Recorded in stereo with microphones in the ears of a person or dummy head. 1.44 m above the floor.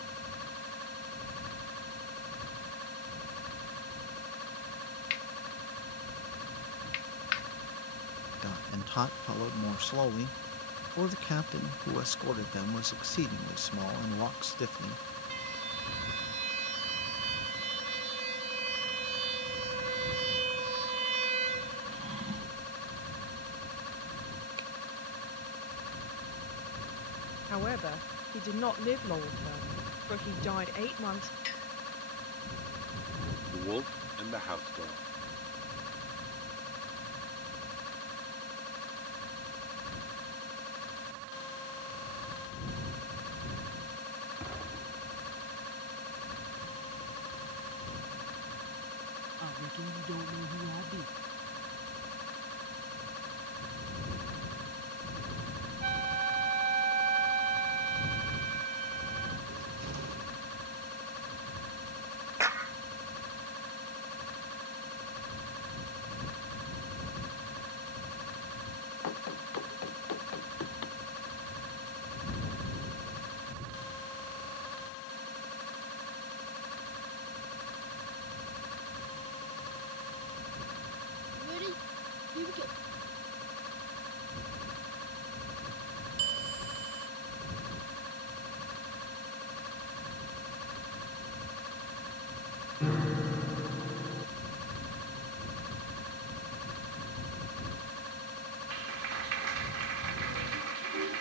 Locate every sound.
5.1 s cutlery clinking: 55° left (ahead or behind)
8.4 s a man speaking: 75° left (ahead or behind)
15.2 s a siren: 35° right (ahead or behind); by 22.4 s 30° right (ahead or behind)
21.9 s a drawer: 35° right (ahead or behind)
24.6 s a finger snap: 25° right (ahead or behind)
27.5 s a man speaking: 35° left (ahead or behind)
31.4 s a clink: 40° left (ahead or behind)
33.5 s a man speaking: 10° right (ahead or behind)
44.4 s an explosion: 10° right (ahead or behind)
49.4 s a woman speaking: 55° right (ahead or behind)
55.8 s a flute: 35° right (ahead or behind)
59.5 s a cupboard door: 80° right
62.4 s a clap: 15° right (ahead or behind)
69.0 s running footsteps: 75° left (ahead or behind); by 71.0 s 65° left (ahead or behind)
81.3 s a child speaking: 50° right (ahead or behind)
86.2 s a bell: 60° right (ahead or behind)
92.8 s a piano: 5° left (ahead or behind)
98.7 s a clap: 70° right (ahead or behind)